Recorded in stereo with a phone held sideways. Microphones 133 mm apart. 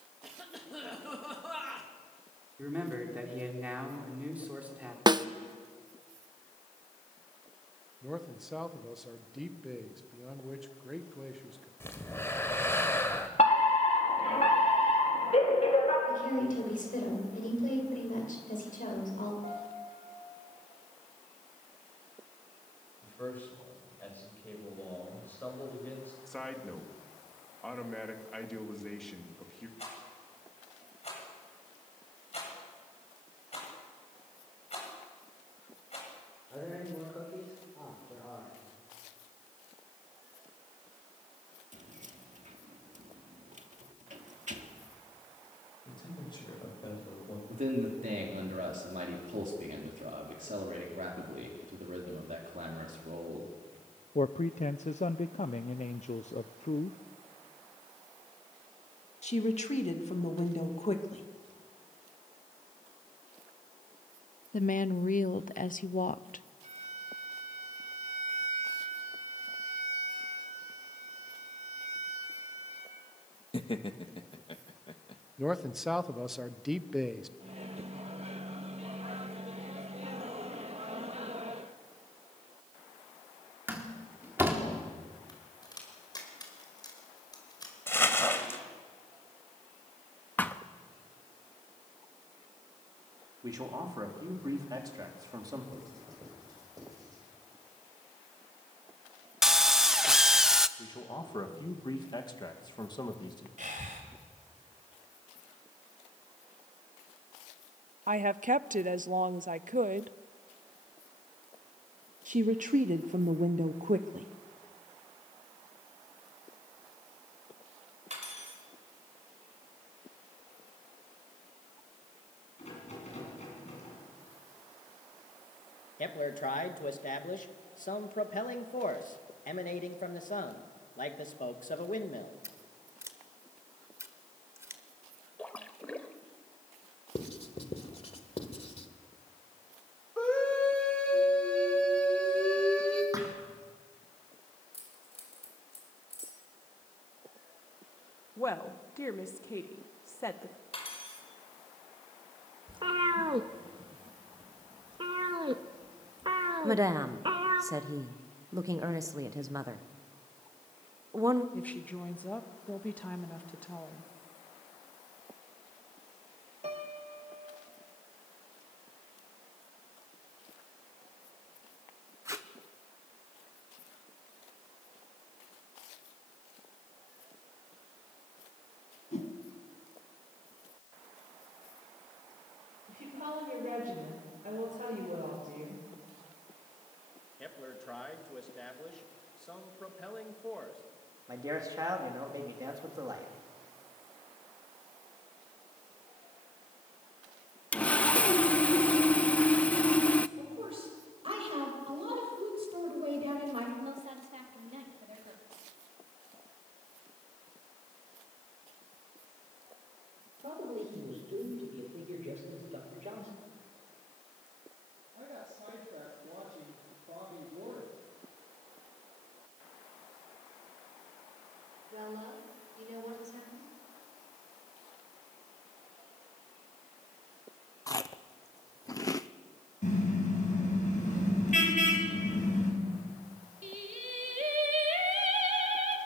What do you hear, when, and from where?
0.2 s a cough: centre (ahead or behind), 3 m
2.6 s a man speaking: 10° right (ahead or behind), 4.5 m
5.1 s a snare drum: 35° right (ahead or behind), 0.7 m
8.0 s a man speaking: centre (ahead or behind), 1.5 m
11.8 s breathing: 20° left (ahead or behind), 2 m
13.4 s a fire alarm: 55° left (ahead or behind), 5 m
16.1 s a woman speaking: 80° left, 8 m
19.4 s a piano: 65° right (ahead or behind), 4.5 m
23.0 s a man speaking: 15° left (ahead or behind), 8 m
26.3 s a man speaking: 5° left (ahead or behind), 2.5 m
29.8 s a rattle: 50° left (ahead or behind), 8.5 m
36.5 s a man speaking: 5° left (ahead or behind), 5 m
41.7 s keys jangling: 65° right (ahead or behind), 1.9 m
45.9 s a man speaking: 35° left (ahead or behind), 8.5 m
47.5 s a man speaking: 75° right (ahead or behind), 3.5 m
54.1 s a man speaking: 60° left (ahead or behind), 0.6 m
59.2 s a woman speaking: 55° left (ahead or behind), 2 m
64.5 s a woman speaking: 80° left, 0.7 m
66.6 s a violin: 60° right (ahead or behind), 5 m
73.5 s laughter: 40° left (ahead or behind), 1.4 m
75.4 s a man speaking: centre (ahead or behind), 0.9 m
77.4 s a microwave: 50° right (ahead or behind), 1.1 m
83.7 s a door slam: 15° right (ahead or behind), 3.5 m
85.3 s a crack: 30° left (ahead or behind), 4.5 m
87.9 s crumpling: 15° left (ahead or behind), 1.8 m
90.4 s a thud: 15° left (ahead or behind), 1.0 m
93.4 s a man speaking: 30° right (ahead or behind), 3 m
95.7 s writing: 30° right (ahead or behind), 6 m
99.4 s a drill: 5° right (ahead or behind), 0.7 m
100.8 s a man speaking: 35° left (ahead or behind), 2 m
103.6 s breathing: 75° right (ahead or behind), 4 m
108.1 s a woman speaking: 75° right (ahead or behind), 0.6 m
112.2 s a woman speaking: 70° right (ahead or behind), 0.8 m
118.1 s cutlery clinking: 60° right (ahead or behind), 5 m
122.6 s a rattle: 55° left (ahead or behind), 9 m
126.0 s a man speaking: 75° left (ahead or behind), 1.9 m
132.4 s scissors: 20° right (ahead or behind), 1.6 m
135.4 s a splash: 10° left (ahead or behind), 1.4 m
137.2 s writing: 50° left (ahead or behind), 1.8 m
140.2 s a scream: 10° left (ahead or behind), 5.5 m
143.1 s a thud: 25° right (ahead or behind), 5 m
144.7 s keys jangling: 50° left (ahead or behind), 6 m
148.4 s a woman speaking: 20° left (ahead or behind), 1.4 m
150.7 s cutlery clinking: 45° left (ahead or behind), 4.5 m
152.7 s a cat meowing: 40° right (ahead or behind), 1.0 m
156.6 s a woman speaking: 25° right (ahead or behind), 1.1 m
161.5 s a woman speaking: 10° left (ahead or behind), 1.7 m
166.6 s a piano: 50° right (ahead or behind), 1.5 m
172.2 s tape being pulled: 20° right (ahead or behind), 1.2 m
179.1 s a whoosh: 60° left (ahead or behind), 2.5 m
182.9 s a woman speaking: 80° right, 6 m
187.4 s a man speaking: 5° left (ahead or behind), 3 m
191.3 s a man speaking: 25° right (ahead or behind), 3 m
197.7 s sawing: 10° left (ahead or behind), 0.6 m
200.4 s a woman speaking: 45° right (ahead or behind), 7.5 m
203.8 s a woman speaking: 60° right (ahead or behind), 4 m
210.4 s a man speaking: 60° right (ahead or behind), 6 m
215.2 s a woman speaking: 75° right (ahead or behind), 3.5 m
221.9 s a woman speaking: 65° right (ahead or behind), 6.5 m
227.9 s chewing: 25° left (ahead or behind), 0.6 m
229.8 s a car horn: 70° left (ahead or behind), 6.5 m
233.6 s singing: 65° right (ahead or behind), 2.5 m